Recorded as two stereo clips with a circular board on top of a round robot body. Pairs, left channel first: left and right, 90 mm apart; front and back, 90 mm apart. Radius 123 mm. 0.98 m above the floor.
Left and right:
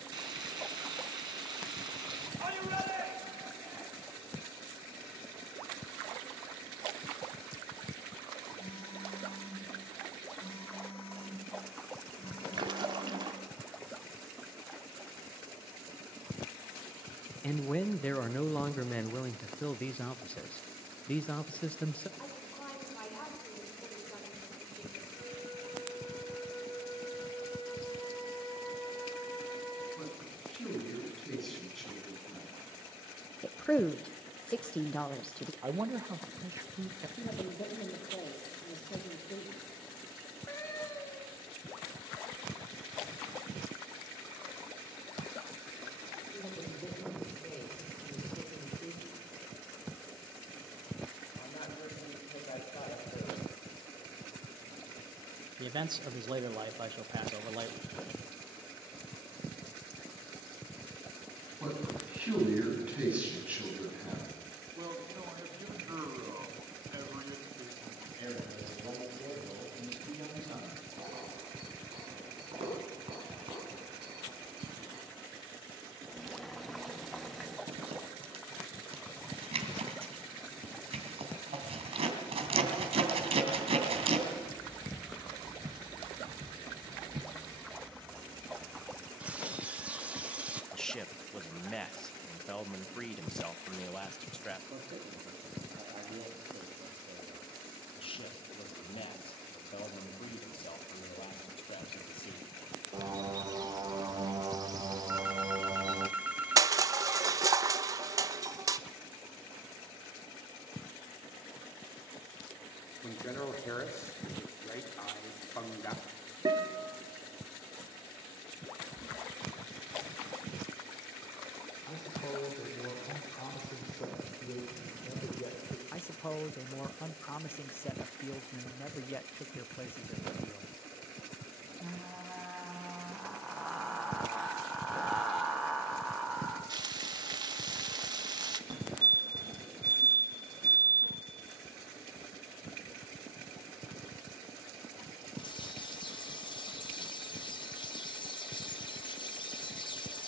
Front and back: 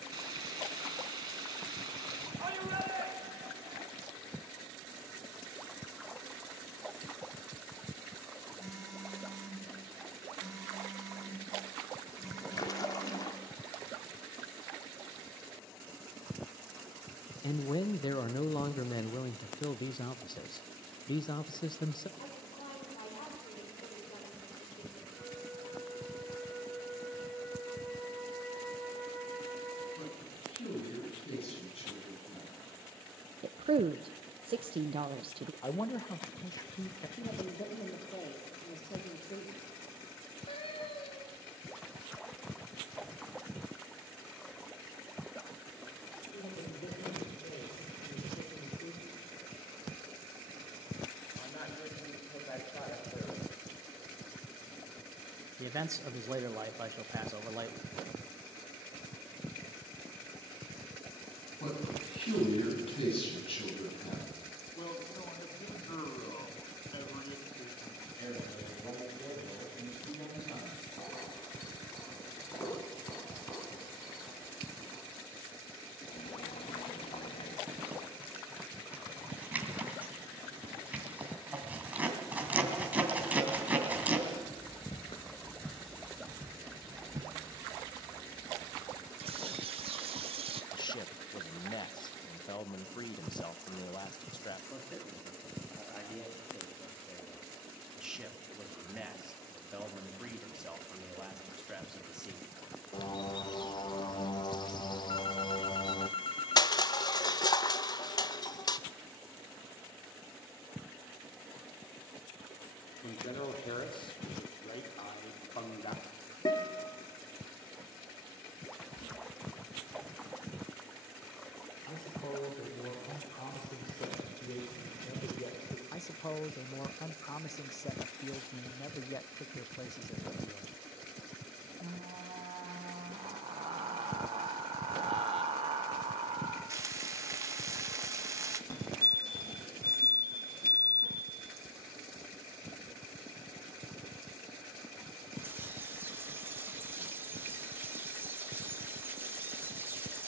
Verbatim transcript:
And when there are no longer men willing to fill these offices, these offices themselves... It proved sixteen dollars to the... I wonder how much people... He had been bitten in the face and was taking treatment. The events of his later life I shall pass over lightly. What peculiar tastes your children have? Well, you know, I have given her uh, every indication. Erica is a white devil and two young sons. Was a mess when Feldman freed himself from the elastic strap. Well, it was a, I, I did say that uh, the ship was a mess when Feldman freed himself from the elastic straps of the seat. When General Harris, with his right eye bunged out, I suppose a more unpromising set of fieldsmen never yet took... I suppose a more unpromising set of fieldsmen never yet took their places in the field.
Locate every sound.
0.1 s frying: 135° right, 4.5 m
2.4 s a shout: 130° right, 4.5 m
8.6 s a phone buzzing: 90° left, 3 m
12.5 s a splash: 50° right, 1.6 m
17.4 s a man speaking: 15° left, 0.7 m
22.2 s a woman speaking: 10° left, 5.5 m
25.1 s a flute: 50° left, 10 m
30.0 s a man speaking: 5° left, 8 m
33.4 s a woman speaking: 170° left, 0.5 m
35.6 s a man speaking: 40° right, 1.1 m
37.2 s a woman speaking: 45° left, 2.5 m
40.2 s a cat meowing: 25° left, 2.5 m
46.3 s a woman speaking: 10° left, 4 m
51.4 s a woman speaking: 55° left, 5 m
55.6 s a man speaking: 125° right, 0.8 m
61.6 s a man speaking: 15° right, 10 m
64.7 s a man speaking: 40° right, 2 m
68.2 s a man speaking: 55° right, 8.5 m
71.0 s keys jangling: 65° right, 9 m
76.1 s boiling: straight ahead, 1.8 m
77.7 s a zipper: 105° right, 2.5 m
84.3 s footsteps: 25° left, 1.1 m; by 89.1 s 135° right, 2 m
89.2 s a bird: 165° right, 1.0 m
90.7 s a man speaking: 10° left, 0.8 m
94.7 s a man speaking: 80° right, 2.5 m
98.0 s a man speaking: 100° left, 2.5 m
102.9 s a bird: 40° right, 0.6 m
105.1 s a phone ringing: 15° right, 0.9 m
106.6 s crushing: 40° right, 0.9 m
113.0 s a man speaking: 30° left, 2 m
116.5 s a guitar: 45° right, 1.7 m
119.0 s knocking: 35° right, 8.5 m
121.9 s a man speaking: 40° left, 3 m
125.9 s a man speaking: 35° left, 0.6 m
131.8 s frying: 170° right, 2.5 m
136.7 s frying: 125° right, 1.4 m
138.7 s a fire alarm: 55° right, 3.5 m
145.4 s a bird: 115° left, 1.3 m